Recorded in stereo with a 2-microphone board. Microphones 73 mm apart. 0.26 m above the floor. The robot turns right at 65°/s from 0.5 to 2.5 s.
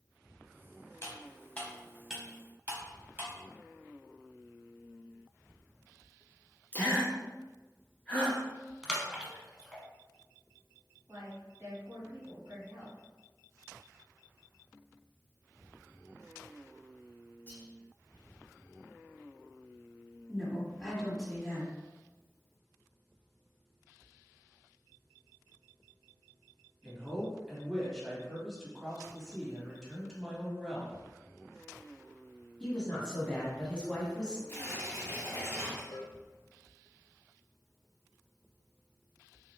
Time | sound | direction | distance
1.0 | cutlery clinking | 40° left (ahead or behind) | 0.9 m
6.7 | a gasp | 20° left (ahead or behind) | 1.1 m
8.8 | a splash | 10° right (ahead or behind) | 0.8 m
11.1 | a woman speaking | 45° right (ahead or behind) | 1.6 m
17.5 | whispering | 25° left (ahead or behind) | 1.7 m
20.3 | a woman speaking | centre (ahead or behind) | 1.9 m
26.8 | a man speaking | 5° left (ahead or behind) | 1.6 m
32.6 | a woman speaking | 10° left (ahead or behind) | 1.5 m
34.5 | tearing paper | 30° left (ahead or behind) | 1.9 m
35.9 | a cowbell | 70° left (ahead or behind) | 1.2 m